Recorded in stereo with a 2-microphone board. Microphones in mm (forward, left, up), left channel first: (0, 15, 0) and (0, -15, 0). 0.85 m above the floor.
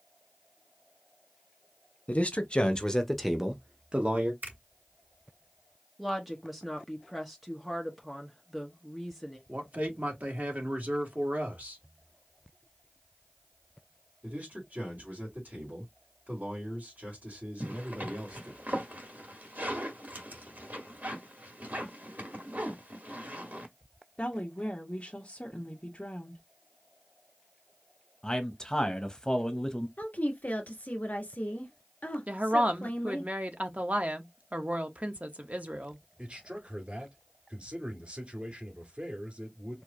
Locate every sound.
2.1 s a man speaking: 50° left (ahead or behind), 1.0 m; by 4.3 s 50° right (ahead or behind), 1.0 m
4.4 s a finger snap: 85° right, 2.5 m
6.0 s a woman speaking: 5° right (ahead or behind), 0.9 m
9.5 s a man speaking: 70° right (ahead or behind), 1.7 m
14.2 s a man speaking: 70° right (ahead or behind), 2 m
17.6 s a zipper: 70° right (ahead or behind), 1.5 m
24.2 s a woman speaking: 40° left (ahead or behind), 0.9 m
28.2 s a man speaking: 20° left (ahead or behind), 0.7 m
30.0 s a woman speaking: 60° left (ahead or behind), 1.6 m
32.3 s a woman speaking: 55° right (ahead or behind), 0.8 m
36.2 s a man speaking: 45° right (ahead or behind), 2.5 m